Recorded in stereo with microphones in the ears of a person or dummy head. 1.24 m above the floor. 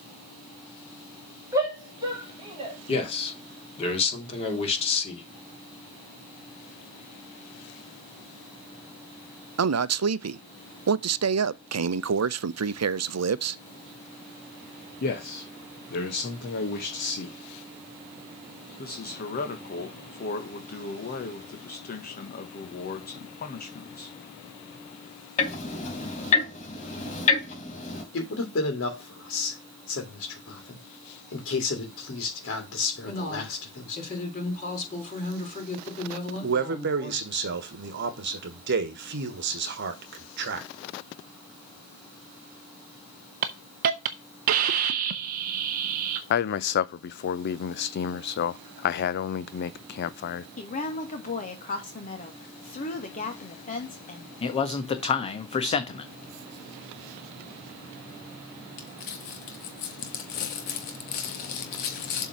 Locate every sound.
1.5 s a shout: 10° right (ahead or behind), 3 m; by 2.8 s 30° right (ahead or behind), 2 m
2.9 s a man speaking: 30° left (ahead or behind), 2.5 m
9.6 s a man speaking: 80° right, 0.6 m
15.0 s a man speaking: 55° left (ahead or behind), 1.2 m
18.8 s a man speaking: 50° left (ahead or behind), 1.6 m
25.4 s ticking: 35° left (ahead or behind), 2.5 m
28.1 s a man speaking: 70° left (ahead or behind), 2 m
33.0 s a woman speaking: 45° left (ahead or behind), 4 m
36.4 s a man speaking: 55° right (ahead or behind), 1.3 m
43.4 s a hiss: 40° right (ahead or behind), 0.6 m
46.3 s a man speaking: 60° left (ahead or behind), 0.5 m
50.6 s a woman speaking: 45° left (ahead or behind), 1.9 m
54.4 s a man speaking: 40° left (ahead or behind), 1.2 m
58.8 s crumpling: 45° left (ahead or behind), 0.8 m